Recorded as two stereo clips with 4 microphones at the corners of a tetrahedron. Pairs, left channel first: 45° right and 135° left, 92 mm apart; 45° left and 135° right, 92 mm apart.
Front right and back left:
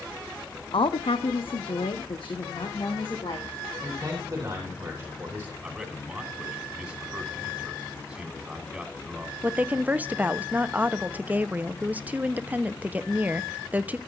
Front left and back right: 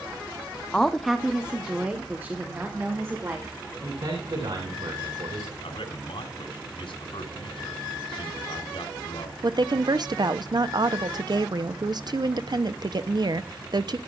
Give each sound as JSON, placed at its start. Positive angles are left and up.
{"t": 0.7, "sound": "a woman speaking", "azimuth_deg": -35, "distance_m": 0.6}
{"t": 3.8, "sound": "a man speaking", "azimuth_deg": -160, "distance_m": 3.0}
{"t": 5.6, "sound": "a man speaking", "azimuth_deg": 55, "distance_m": 3.0}
{"t": 9.4, "sound": "a woman speaking", "azimuth_deg": -155, "distance_m": 0.6}